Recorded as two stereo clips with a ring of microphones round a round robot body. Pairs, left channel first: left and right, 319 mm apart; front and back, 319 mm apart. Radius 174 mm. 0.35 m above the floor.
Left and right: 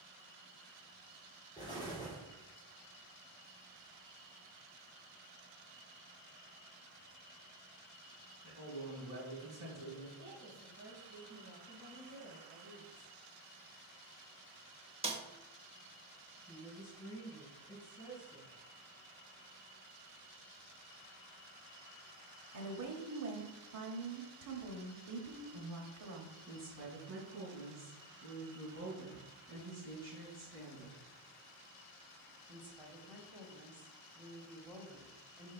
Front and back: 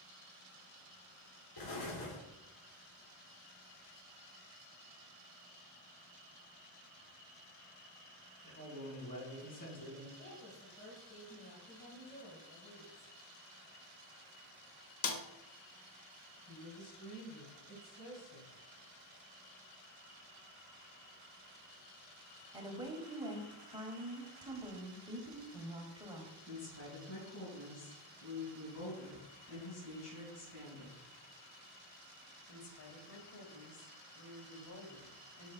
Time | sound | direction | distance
1.6 | an explosion | 10° right | 2.5 m
8.4 | a man speaking | 65° right | 4 m
10.2 | a woman speaking | 65° right | 2 m
15.0 | a snare drum | 20° right | 0.9 m
16.5 | a woman speaking | 10° left | 2.5 m
22.5 | a woman speaking | 105° right | 1.5 m
26.5 | a woman speaking | 40° right | 3 m
32.5 | a woman speaking | 5° right | 1.6 m